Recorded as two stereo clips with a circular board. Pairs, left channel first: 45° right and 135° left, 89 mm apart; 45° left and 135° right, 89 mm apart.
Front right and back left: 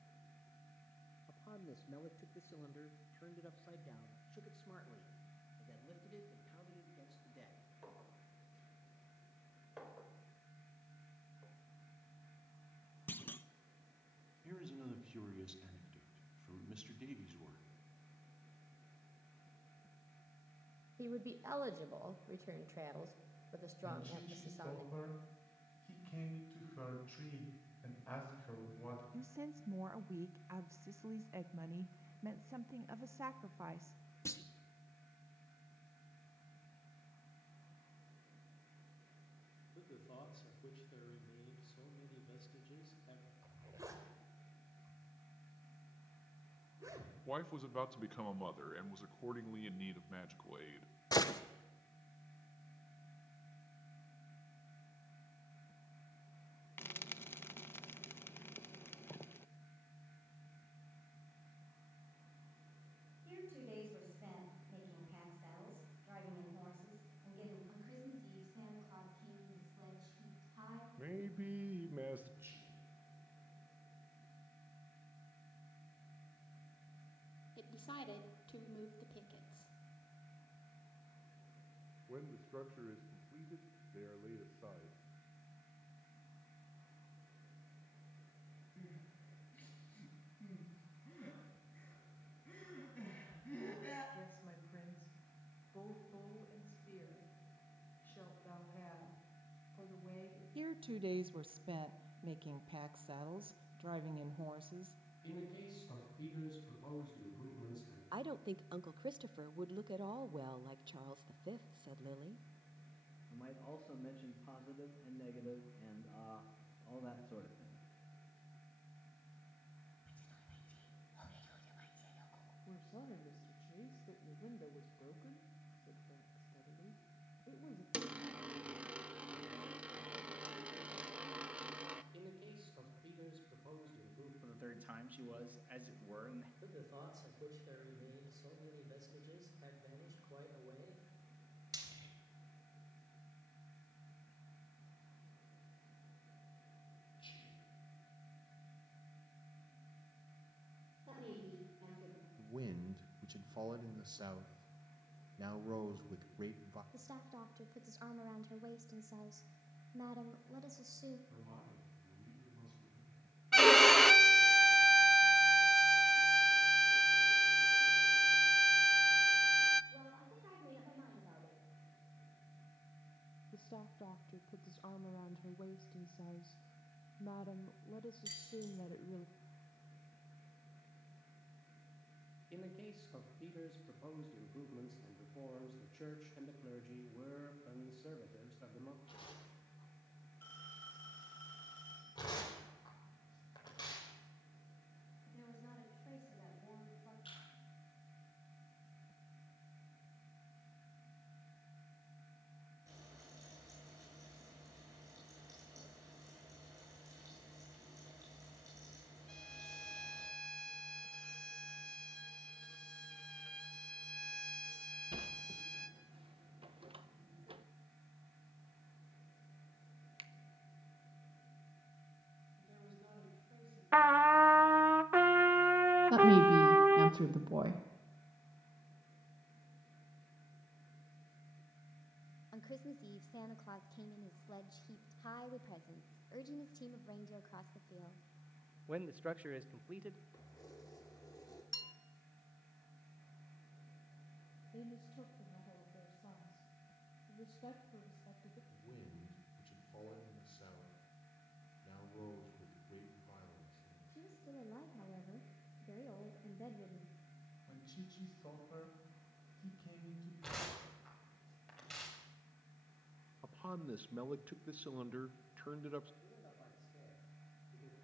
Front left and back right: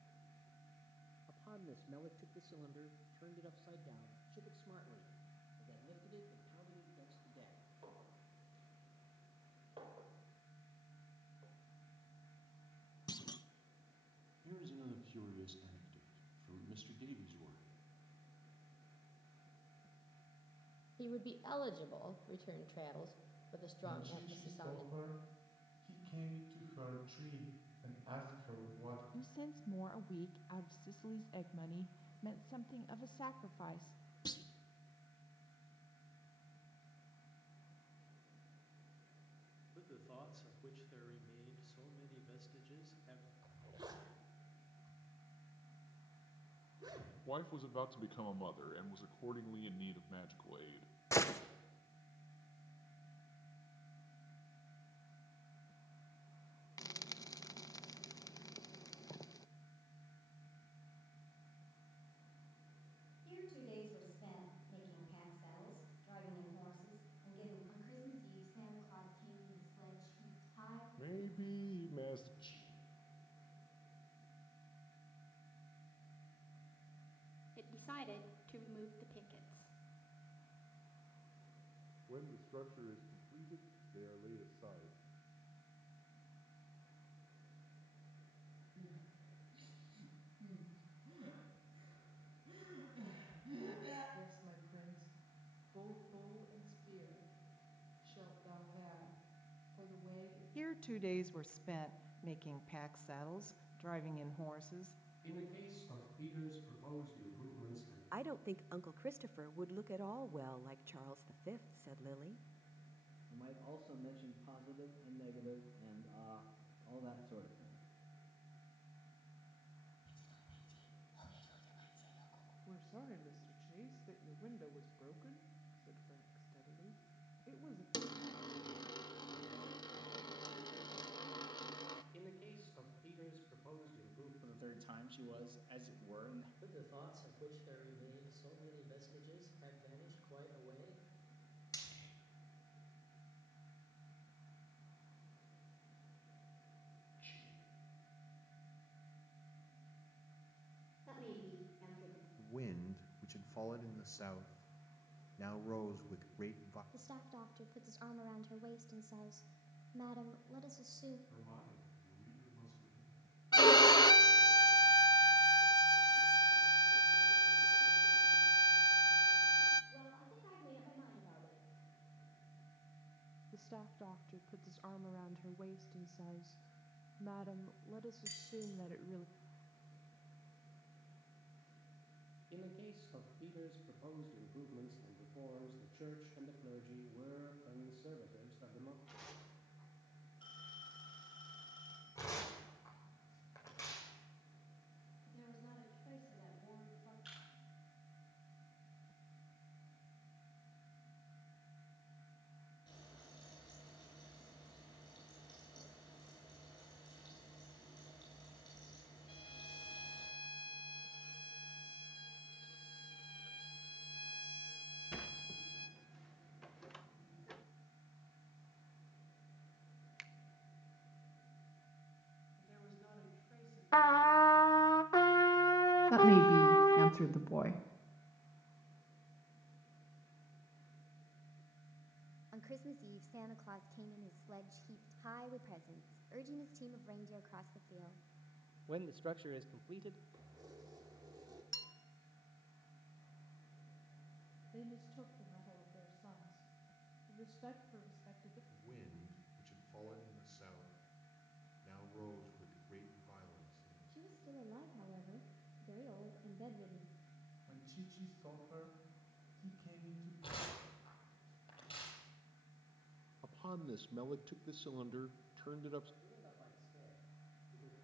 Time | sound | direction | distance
1.3 | a man speaking | 55° right | 0.8 m
7.8 | a clink | 140° right | 4 m
13.1 | a clunk | 20° left | 0.5 m
14.4 | a man speaking | 145° right | 2.5 m
21.0 | a woman speaking | 75° left | 1.7 m
23.8 | a man speaking | 120° right | 7 m
29.1 | a woman speaking | 75° left | 0.6 m
34.2 | a clunk | 10° left | 0.9 m
39.8 | a man speaking | 40° right | 3.5 m
43.4 | a zipper | 175° right | 3 m
47.3 | a man speaking | 35° left | 1.0 m
51.1 | a gunshot | 5° right | 1.1 m
56.8 | frying | 10° left | 0.5 m
63.2 | a woman speaking | 70° left | 6.5 m
67.7 | a woman speaking | 90° left | 9.5 m
71.0 | a man speaking | 65° left | 1.7 m
72.4 | whispering | 70° left | 5 m
77.6 | a woman speaking | 25° right | 2.5 m
82.1 | a man speaking | 155° right | 1.4 m
88.8 | crying | 115° right | 8.5 m
94.1 | a woman speaking | 115° right | 6 m
100.5 | a woman speaking | 125° left | 1.0 m
105.2 | a man speaking | 10° right | 7 m
108.1 | a woman speaking | 165° left | 0.7 m
113.3 | a man speaking | 120° right | 2.0 m
120.0 | whispering | 30° left | 3.5 m
122.7 | a woman speaking | 50° right | 1.7 m
127.9 | a dropped coin | 60° left | 0.9 m
132.1 | a man speaking | 120° left | 5 m
134.4 | a man speaking | 155° right | 1.7 m
136.6 | a man speaking | straight behind | 5.5 m
141.7 | frying | 95° left | 3.5 m
147.2 | whispering | 25° right | 5.5 m
151.1 | a woman speaking | 125° left | 5 m
152.4 | a man speaking | 100° left | 1.4 m
156.9 | a woman speaking | 175° right | 2 m
161.3 | a man speaking | 100° left | 10 m
163.5 | a violin | 40° left | 0.7 m
169.9 | a woman speaking | 80° left | 4.5 m
173.5 | a woman speaking | 40° right | 0.6 m
178.2 | keys jangling | 170° left | 4.5 m
182.5 | a man speaking | 130° right | 1.9 m
189.1 | tearing paper | 40° right | 8 m
190.4 | a phone ringing | 20° left | 5.5 m
192.2 | tearing paper | 10° right | 7 m
195.3 | a woman speaking | 20° left | 7.5 m
197.2 | a camera shutter | 50° right | 7.5 m
202.9 | frying | 80° left | 9 m
209.3 | a violin | 35° left | 1.1 m
215.1 | a sliding door | 130° left | 0.8 m
220.2 | a finger snap | 140° left | 1.0 m
222.6 | a woman speaking | 125° left | 6.5 m
223.9 | a trumpet | 70° left | 0.7 m
226.1 | a woman speaking | 105° left | 1.2 m
232.5 | a woman speaking | 85° right | 1.2 m
238.9 | a man speaking | 150° right | 0.8 m
240.3 | keys jangling | 90° right | 2.5 m
241.7 | a bell | 5° right | 0.7 m
244.7 | a woman speaking | 50° right | 2.5 m
248.7 | a man speaking | 40° right | 4 m
254.1 | a woman speaking | 105° right | 1.8 m
257.7 | a man speaking | 85° right | 5.5 m
260.4 | tearing paper | 40° left | 7.5 m
263.4 | a man speaking | 155° right | 1.0 m
266.2 | a man speaking | 90° right | 4 m